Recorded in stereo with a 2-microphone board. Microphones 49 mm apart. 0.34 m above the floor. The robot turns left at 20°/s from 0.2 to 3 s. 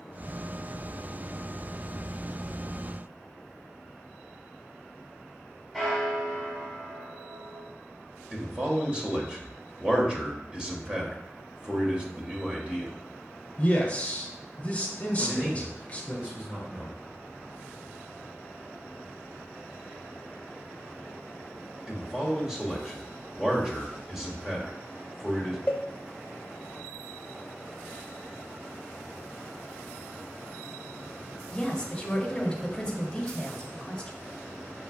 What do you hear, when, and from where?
5.7 s a bell: 10° right (ahead or behind), 2 m
8.3 s a man speaking: 20° right (ahead or behind), 1.0 m
13.6 s a man speaking: 30° left (ahead or behind), 1.0 m
15.2 s a man speaking: 20° right (ahead or behind), 1.6 m
21.9 s a man speaking: 15° right (ahead or behind), 1.1 m
25.7 s a cowbell: 25° left (ahead or behind), 0.6 m
31.5 s a woman speaking: 15° left (ahead or behind), 1.0 m